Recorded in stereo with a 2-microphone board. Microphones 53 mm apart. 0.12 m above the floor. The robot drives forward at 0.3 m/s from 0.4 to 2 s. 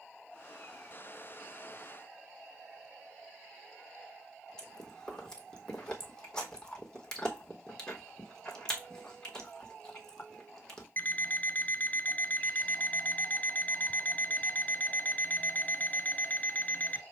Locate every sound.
4.6 s chewing: 10° left (ahead or behind), 1.1 m
11.0 s an alarm clock: 30° left (ahead or behind), 0.6 m